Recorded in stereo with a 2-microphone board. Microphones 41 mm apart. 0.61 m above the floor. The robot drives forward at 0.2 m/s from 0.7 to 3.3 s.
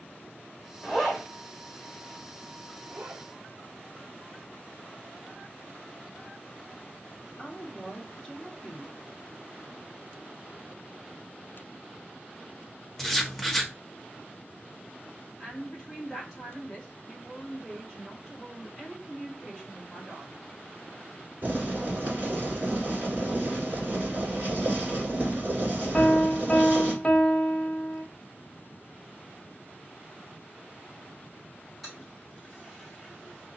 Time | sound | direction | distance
0.8 | a zipper | 5° left (ahead or behind) | 1.6 m
2.8 | a zipper | 55° right (ahead or behind) | 0.9 m
7.4 | a woman speaking | 20° left (ahead or behind) | 0.7 m
13.0 | writing | 5° left (ahead or behind) | 0.6 m
15.4 | a woman speaking | 15° right (ahead or behind) | 1.9 m
21.4 | boiling | 40° right (ahead or behind) | 1.9 m
25.9 | a piano | 30° left (ahead or behind) | 0.6 m
31.8 | a toilet flushing | centre (ahead or behind) | 2.5 m